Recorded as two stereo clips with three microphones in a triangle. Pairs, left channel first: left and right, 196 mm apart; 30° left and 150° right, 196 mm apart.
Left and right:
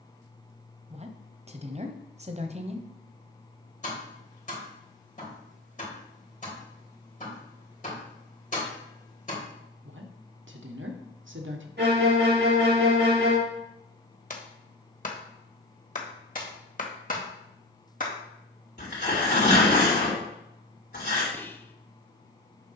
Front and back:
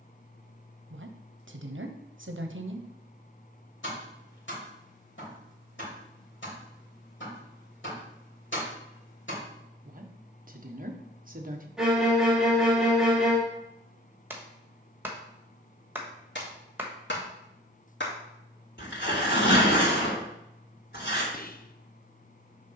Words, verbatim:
What? To dinner? Said D'Artagnan. What? To dinner? Said D'Artagnan.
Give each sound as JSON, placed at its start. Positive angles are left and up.
{"t": 0.9, "sound": "a woman speaking", "azimuth_deg": -150, "distance_m": 1.0}
{"t": 3.8, "sound": "tapping", "azimuth_deg": 40, "distance_m": 3.0}
{"t": 9.8, "sound": "a woman speaking", "azimuth_deg": -105, "distance_m": 1.2}
{"t": 11.8, "sound": "a violin", "azimuth_deg": -65, "distance_m": 2.5}
{"t": 14.3, "sound": "a clap", "azimuth_deg": 130, "distance_m": 1.3}
{"t": 16.4, "sound": "a clap", "azimuth_deg": 45, "distance_m": 2.5}
{"t": 18.8, "sound": "tearing paper", "azimuth_deg": 55, "distance_m": 3.5}
{"t": 21.3, "sound": "whispering", "azimuth_deg": 15, "distance_m": 0.6}